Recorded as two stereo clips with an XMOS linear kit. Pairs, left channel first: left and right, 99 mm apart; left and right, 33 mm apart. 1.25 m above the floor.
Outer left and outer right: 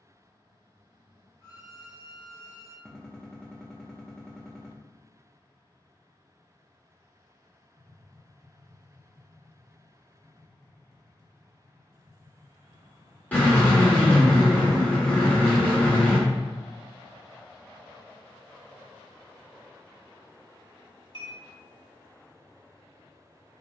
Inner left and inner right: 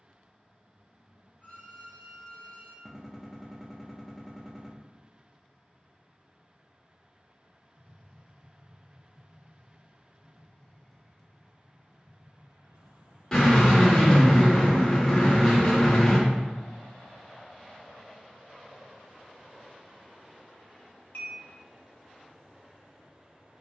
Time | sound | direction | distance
1.4 | a violin | 35° left (ahead or behind) | 1.2 m
2.9 | a gunshot | 5° left (ahead or behind) | 0.6 m
7.8 | tapping | 5° right (ahead or behind) | 0.9 m
13.3 | a drill | 15° left (ahead or behind) | 1.5 m
21.1 | dishes clattering | 55° left (ahead or behind) | 1.7 m